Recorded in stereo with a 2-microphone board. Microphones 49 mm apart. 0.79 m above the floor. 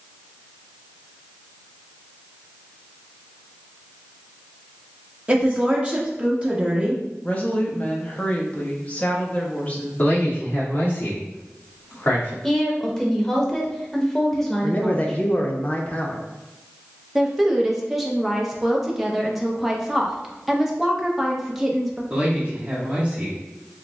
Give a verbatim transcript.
If his lordship spoke to Dirty, resolute men hurriedly saddled their horses. Lady, have mercy, cried Fleur. Here Ottigny halted and formed his line Remember of march. That you are in my power. Their food is fish and rice boiled together until quite soft, and Miss Walker finds the kittens... Lady, have mercy,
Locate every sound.
5.3 s a woman speaking: 25° right (ahead or behind), 0.7 m
7.2 s a woman speaking: 30° left (ahead or behind), 0.8 m
10.0 s a man speaking: 40° left (ahead or behind), 1.4 m
12.4 s a woman speaking: 5° left (ahead or behind), 0.7 m
14.6 s a man speaking: 30° left (ahead or behind), 0.6 m
17.1 s a woman speaking: 5° right (ahead or behind), 0.6 m
22.1 s a man speaking: 25° right (ahead or behind), 1.1 m